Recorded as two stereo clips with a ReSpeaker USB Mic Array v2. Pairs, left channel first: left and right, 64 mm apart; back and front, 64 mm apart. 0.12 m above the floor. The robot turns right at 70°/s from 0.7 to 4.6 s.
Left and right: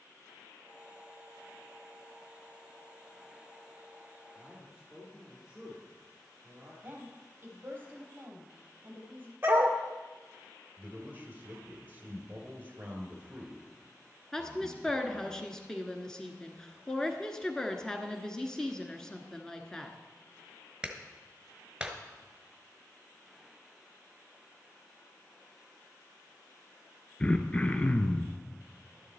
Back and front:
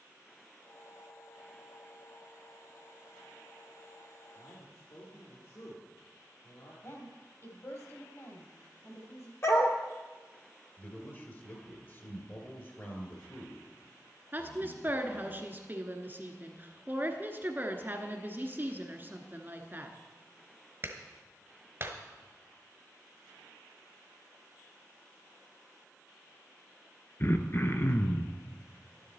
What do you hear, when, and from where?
4.3 s a man speaking: 175° left, 4 m; by 6.7 s 170° right, 4 m
6.8 s a woman speaking: 145° right, 3 m
9.4 s a dog barking: 140° right, 1.4 m
10.8 s a man speaking: 140° right, 2 m
14.3 s a woman speaking: 20° left, 1.2 m
20.8 s a clap: 20° right, 1.3 m
27.2 s throat clearing: 155° left, 0.8 m